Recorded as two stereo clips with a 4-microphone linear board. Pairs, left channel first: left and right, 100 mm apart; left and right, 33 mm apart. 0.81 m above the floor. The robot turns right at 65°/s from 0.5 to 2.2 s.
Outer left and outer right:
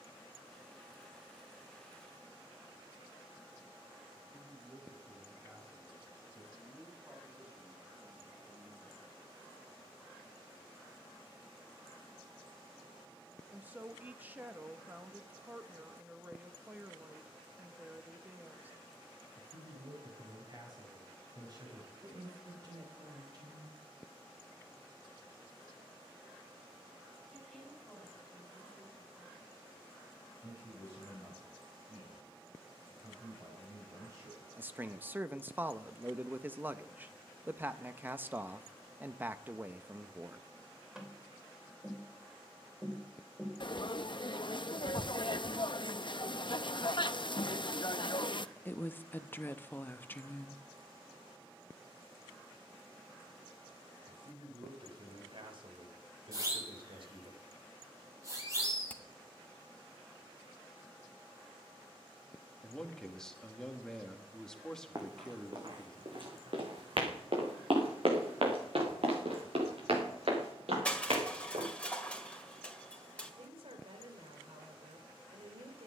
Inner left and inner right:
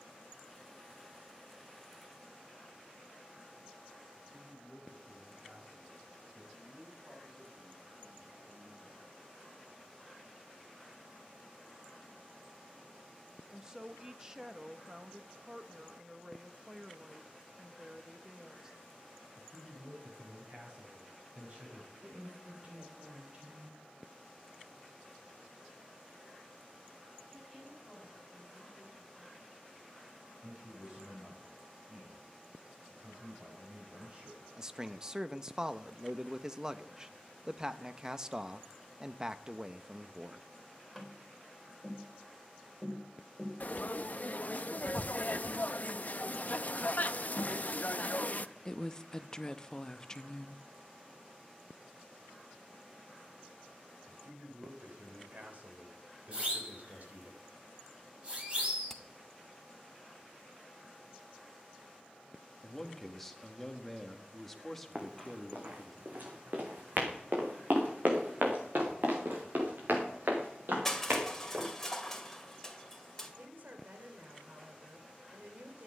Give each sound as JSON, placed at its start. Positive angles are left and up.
{"t": 4.2, "sound": "a man speaking", "side_deg": -35, "distance_m": 7.5}
{"t": 6.5, "sound": "a man speaking", "side_deg": -20, "distance_m": 6.5}
{"t": 13.5, "sound": "a woman speaking", "side_deg": -20, "distance_m": 1.0}
{"t": 19.4, "sound": "a man speaking", "side_deg": -45, "distance_m": 9.5}
{"t": 21.9, "sound": "a woman speaking", "side_deg": -45, "distance_m": 3.5}
{"t": 27.3, "sound": "a woman speaking", "side_deg": 5, "distance_m": 5.5}
{"t": 30.4, "sound": "a man speaking", "side_deg": -30, "distance_m": 4.5}
{"t": 34.6, "sound": "a man speaking", "side_deg": -20, "distance_m": 0.6}
{"t": 41.0, "sound": "tapping", "side_deg": -5, "distance_m": 3.5}
{"t": 43.6, "sound": "frying", "side_deg": 55, "distance_m": 0.5}
{"t": 48.6, "sound": "a woman speaking", "side_deg": 20, "distance_m": 0.7}
{"t": 54.1, "sound": "a man speaking", "side_deg": -60, "distance_m": 3.5}
{"t": 56.3, "sound": "a siren", "side_deg": -35, "distance_m": 6.5}
{"t": 58.9, "sound": "hammering", "side_deg": 15, "distance_m": 1.1}
{"t": 62.6, "sound": "a man speaking", "side_deg": 5, "distance_m": 1.6}
{"t": 65.0, "sound": "running footsteps", "side_deg": -45, "distance_m": 3.5}
{"t": 70.8, "sound": "crushing", "side_deg": 15, "distance_m": 2.0}
{"t": 73.4, "sound": "a woman speaking", "side_deg": -75, "distance_m": 3.0}